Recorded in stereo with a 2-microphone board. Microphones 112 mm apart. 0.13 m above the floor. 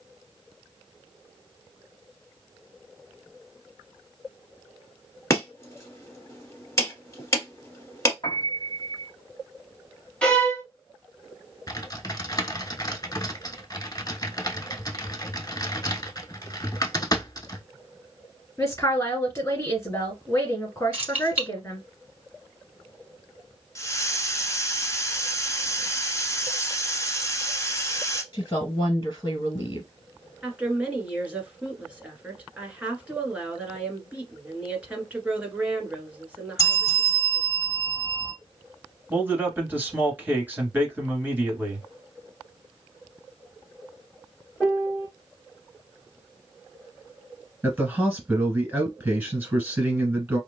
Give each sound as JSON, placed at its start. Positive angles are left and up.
{"t": 5.3, "sound": "chopping", "side_deg": 25, "distance_m": 1.4}
{"t": 8.2, "sound": "a piano", "side_deg": 50, "distance_m": 1.1}
{"t": 10.2, "sound": "a violin", "side_deg": 10, "distance_m": 1.6}
{"t": 11.7, "sound": "typing on a keyboard", "side_deg": 40, "distance_m": 0.5}
{"t": 18.6, "sound": "a woman speaking", "side_deg": 25, "distance_m": 1.8}
{"t": 20.9, "sound": "keys jangling", "side_deg": -15, "distance_m": 1.6}
{"t": 23.8, "sound": "a hiss", "side_deg": 30, "distance_m": 0.7}
{"t": 28.3, "sound": "a woman speaking", "side_deg": 40, "distance_m": 1.3}
{"t": 30.4, "sound": "a woman speaking", "side_deg": -10, "distance_m": 1.4}
{"t": 36.6, "sound": "a bell", "side_deg": 25, "distance_m": 1.6}
{"t": 39.1, "sound": "a man speaking", "side_deg": -15, "distance_m": 1.4}
{"t": 44.6, "sound": "a piano", "side_deg": 10, "distance_m": 1.8}
{"t": 47.6, "sound": "a man speaking", "side_deg": -20, "distance_m": 1.4}